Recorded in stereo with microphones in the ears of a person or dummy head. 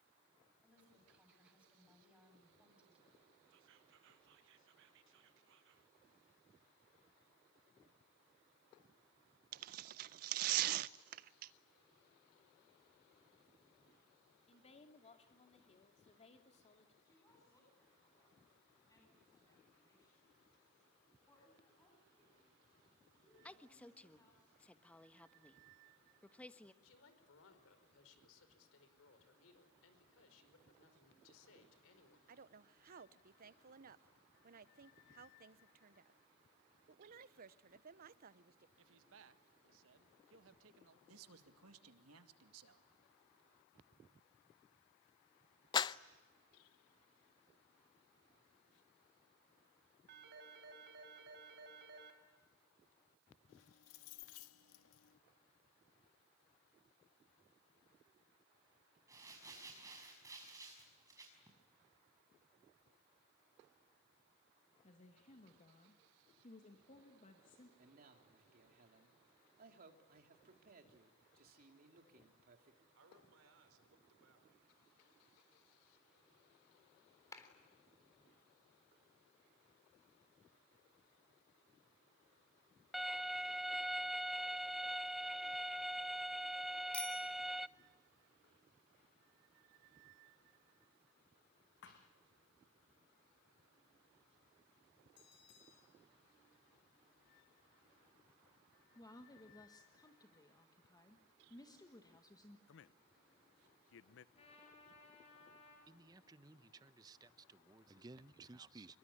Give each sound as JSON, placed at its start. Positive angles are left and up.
{"t": 0.6, "sound": "a woman speaking", "side_deg": -5, "distance_m": 8.0}
{"t": 3.5, "sound": "whispering", "side_deg": -65, "distance_m": 1.6}
{"t": 9.5, "sound": "tearing paper", "side_deg": -45, "distance_m": 0.6}
{"t": 14.5, "sound": "a woman speaking", "side_deg": 35, "distance_m": 2.5}
{"t": 17.1, "sound": "a woman speaking", "side_deg": 15, "distance_m": 9.0}
{"t": 23.4, "sound": "a woman speaking", "side_deg": 5, "distance_m": 1.2}
{"t": 26.8, "sound": "a woman speaking", "side_deg": 75, "distance_m": 5.0}
{"t": 32.3, "sound": "a woman speaking", "side_deg": -45, "distance_m": 0.9}
{"t": 38.8, "sound": "a man speaking", "side_deg": -75, "distance_m": 1.4}
{"t": 41.1, "sound": "a man speaking", "side_deg": -85, "distance_m": 2.5}
{"t": 45.7, "sound": "a clap", "side_deg": 25, "distance_m": 0.6}
{"t": 50.1, "sound": "a phone ringing", "side_deg": -60, "distance_m": 5.0}
{"t": 53.5, "sound": "keys jangling", "side_deg": 75, "distance_m": 1.7}
{"t": 59.1, "sound": "crumpling", "side_deg": -20, "distance_m": 5.5}
{"t": 64.8, "sound": "a woman speaking", "side_deg": 35, "distance_m": 2.0}
{"t": 67.8, "sound": "a man speaking", "side_deg": -50, "distance_m": 3.0}
{"t": 73.0, "sound": "a man speaking", "side_deg": -80, "distance_m": 5.0}
{"t": 77.3, "sound": "a clap", "side_deg": 20, "distance_m": 4.0}
{"t": 82.9, "sound": "a violin", "side_deg": 0, "distance_m": 0.5}
{"t": 86.9, "sound": "a bicycle bell", "side_deg": 5, "distance_m": 3.0}
{"t": 91.8, "sound": "a thud", "side_deg": 65, "distance_m": 4.5}
{"t": 95.2, "sound": "a bell", "side_deg": 55, "distance_m": 7.5}
{"t": 99.0, "sound": "a woman speaking", "side_deg": 20, "distance_m": 1.7}
{"t": 102.7, "sound": "a man speaking", "side_deg": 65, "distance_m": 0.7}
{"t": 104.3, "sound": "a trumpet", "side_deg": 30, "distance_m": 5.5}
{"t": 105.9, "sound": "a man speaking", "side_deg": -20, "distance_m": 1.1}
{"t": 107.9, "sound": "a man speaking", "side_deg": -20, "distance_m": 0.5}